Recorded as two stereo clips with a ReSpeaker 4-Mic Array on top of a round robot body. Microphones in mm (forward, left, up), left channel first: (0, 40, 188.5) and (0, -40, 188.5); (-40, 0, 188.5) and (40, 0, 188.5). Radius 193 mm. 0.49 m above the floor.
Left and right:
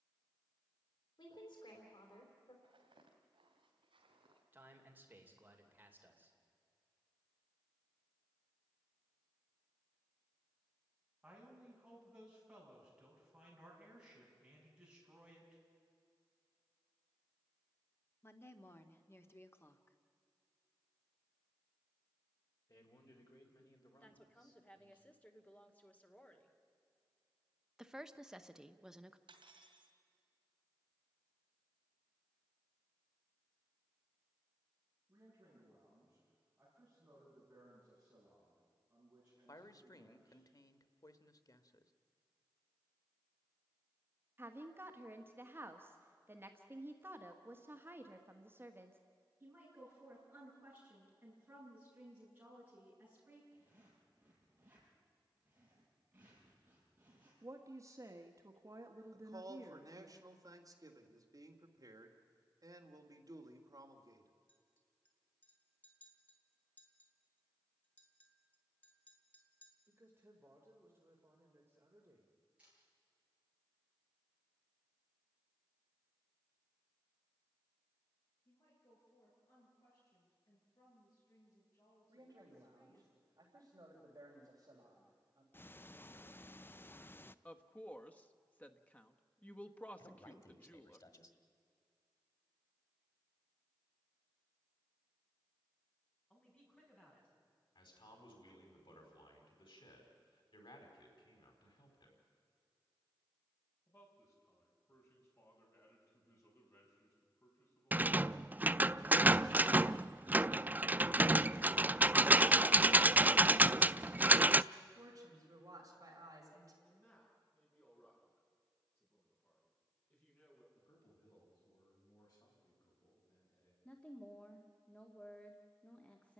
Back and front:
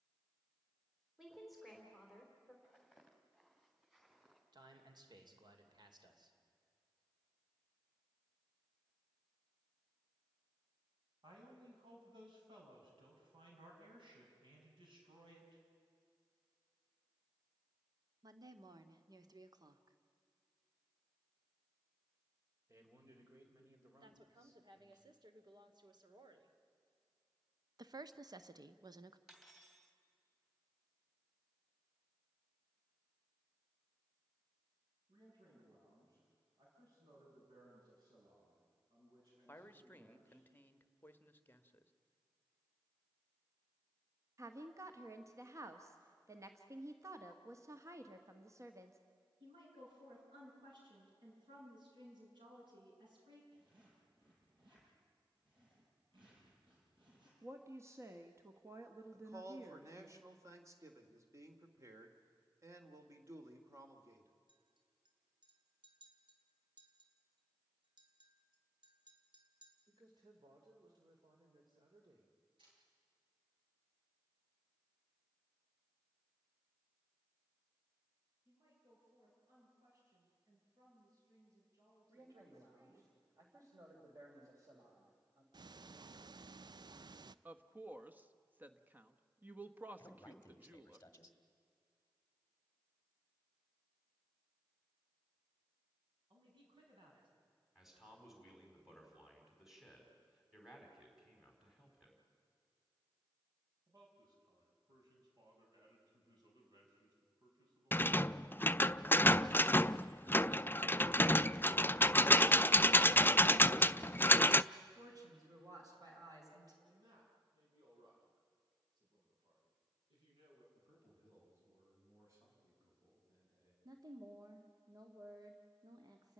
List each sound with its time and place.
1.2 s a woman speaking: 90° left, 3.5 m
2.6 s footsteps: 80° right, 3 m
4.5 s a man speaking: 25° right, 3 m
11.2 s a man speaking: 10° right, 6 m
18.2 s a woman speaking: 35° left, 1.6 m
22.7 s a man speaking: 50° left, 4 m
24.0 s a woman speaking: 20° left, 2 m
27.8 s a woman speaking: 5° right, 1.0 m
29.3 s cutlery clinking: 85° right, 2.5 m
35.1 s a man speaking: 15° right, 6.5 m
39.5 s a man speaking: 120° left, 1.4 m
44.4 s a woman speaking: 35° right, 1.6 m
49.4 s a woman speaking: 15° right, 9 m
53.5 s a zipper: 15° right, 8.5 m
57.4 s a woman speaking: 50° right, 1.3 m
59.1 s a man speaking: 50° right, 1.9 m
64.5 s a clink: 20° left, 2.5 m
69.9 s a man speaking: 30° right, 2.5 m
72.6 s a camera shutter: 15° right, 6.5 m
78.5 s a woman speaking: 50° left, 9.5 m
82.1 s a man speaking: 45° right, 3 m
85.5 s ticking: 30° left, 0.5 m
87.5 s a woman speaking: 40° left, 1.4 m
90.0 s a man speaking: 120° left, 1.7 m
96.3 s a man speaking: 15° left, 5.5 m
97.8 s a man speaking: 85° left, 5 m
103.9 s a man speaking: 35° left, 5.5 m
107.9 s a rattle: 140° right, 0.5 m
114.7 s a woman speaking: 40° right, 5.5 m
116.8 s a man speaking: 25° left, 6.5 m
120.8 s a man speaking: 50° left, 7.5 m
123.8 s a woman speaking: 20° left, 1.9 m